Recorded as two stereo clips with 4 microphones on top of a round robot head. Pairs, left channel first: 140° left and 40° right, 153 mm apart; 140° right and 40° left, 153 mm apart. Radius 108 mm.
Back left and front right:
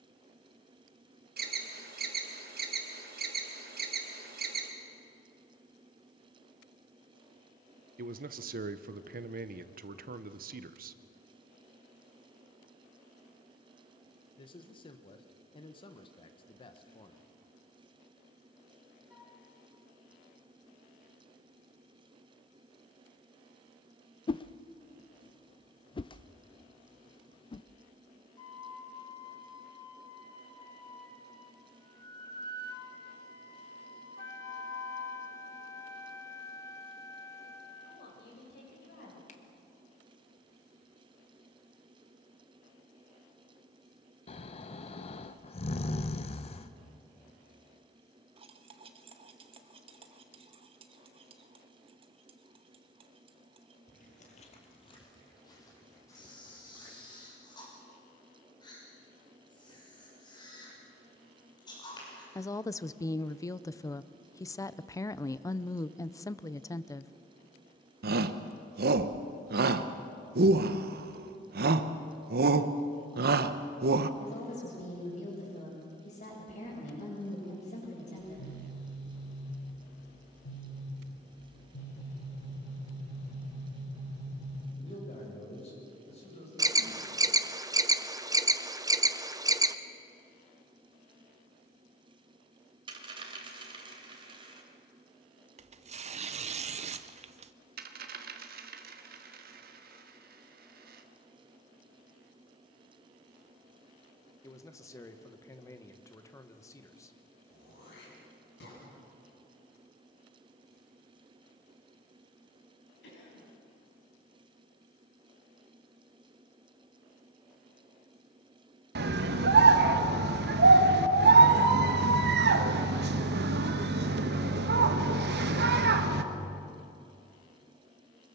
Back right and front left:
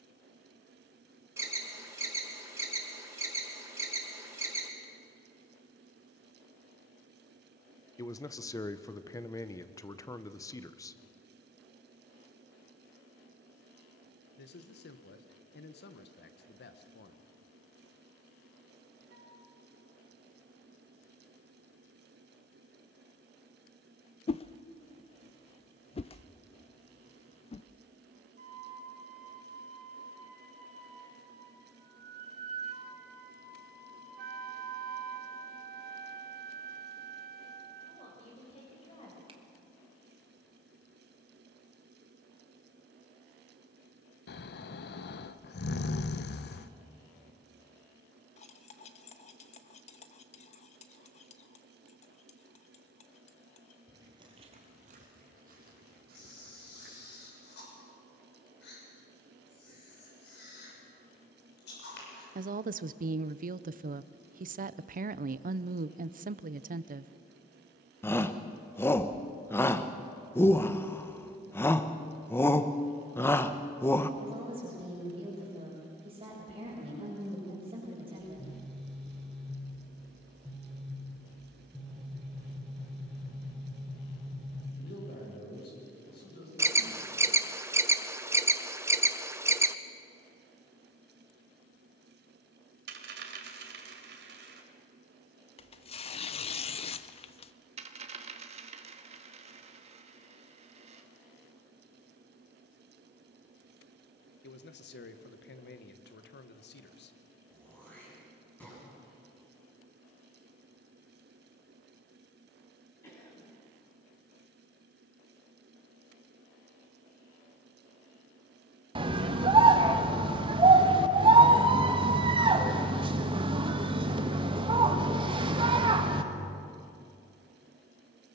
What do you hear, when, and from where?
1.4 s an alarm: 35° right, 3 m
8.0 s a man speaking: 70° right, 0.8 m
14.4 s a man speaking: 160° right, 1.0 m
19.1 s a flute: 60° left, 6 m
24.3 s a whoosh: 175° right, 0.6 m
28.4 s a flute: 80° left, 3.5 m
34.2 s a flute: 70° left, 0.7 m
37.9 s a woman speaking: 165° left, 8 m
39.3 s a finger snap: 95° left, 1.5 m
44.3 s snoring: 165° right, 0.8 m
48.4 s cutlery clinking: 95° right, 0.9 m
53.9 s footsteps: 110° left, 2 m; by 57.1 s 65° left, 5.5 m
56.1 s a camera shutter: 155° right, 6.5 m
62.4 s a woman speaking: 70° left, 0.6 m
68.0 s a shout: 65° right, 0.9 m
74.2 s a woman speaking: 100° left, 6.5 m
78.2 s a phone buzzing: 130° left, 4 m
84.8 s a man speaking: 165° right, 8 m
86.6 s an alarm: 10° right, 1.0 m
92.9 s a dropped coin: 20° left, 2 m
95.6 s tearing paper: 90° right, 0.7 m
97.8 s a dropped coin: 10° right, 1.0 m
104.4 s a man speaking: 145° right, 1.3 m
107.5 s throat clearing: 135° left, 8 m
113.0 s a cough: 145° left, 8.5 m
119.0 s a scream: 20° right, 1.6 m